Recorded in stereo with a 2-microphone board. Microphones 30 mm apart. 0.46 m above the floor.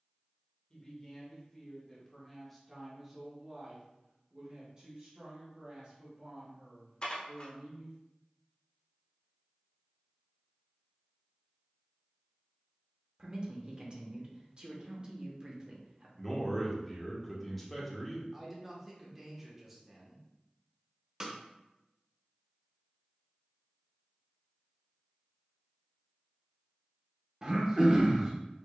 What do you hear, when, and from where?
0.7 s a woman speaking: 25° left (ahead or behind), 1.5 m; by 8.0 s 45° right (ahead or behind), 2.5 m
7.0 s dishes clattering: 40° left (ahead or behind), 0.7 m
13.2 s a man speaking: 30° right (ahead or behind), 0.8 m
16.2 s a man speaking: 5° left (ahead or behind), 0.9 m
18.3 s a man speaking: 5° right (ahead or behind), 0.9 m
21.2 s a snare drum: 20° right (ahead or behind), 0.5 m
27.4 s throat clearing: 25° right (ahead or behind), 0.8 m